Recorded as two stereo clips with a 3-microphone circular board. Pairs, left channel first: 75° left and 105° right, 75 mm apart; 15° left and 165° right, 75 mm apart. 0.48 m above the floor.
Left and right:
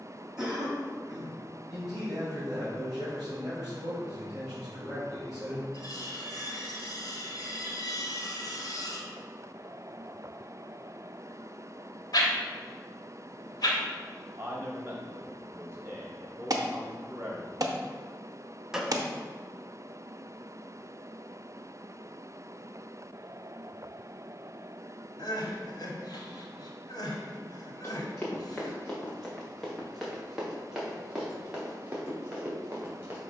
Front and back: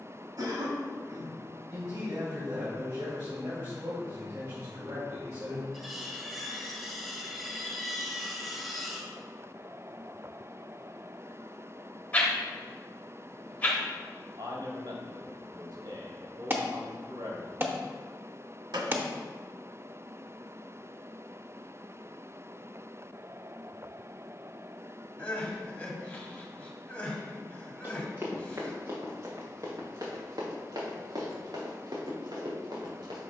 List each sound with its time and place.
0.4 s a cough: 175° left, 2.5 m
1.7 s a man speaking: 170° left, 3 m
5.7 s cutlery clinking: 105° left, 1.4 m
12.1 s a whoosh: 80° left, 1.3 m
14.4 s a man speaking: 160° right, 2 m
16.5 s an alarm: 110° right, 0.8 m
18.7 s a gunshot: 175° left, 0.8 m
25.2 s crying: 85° left, 1.3 m
27.8 s running footsteps: 135° left, 2.5 m; by 33.2 s 170° right, 3.5 m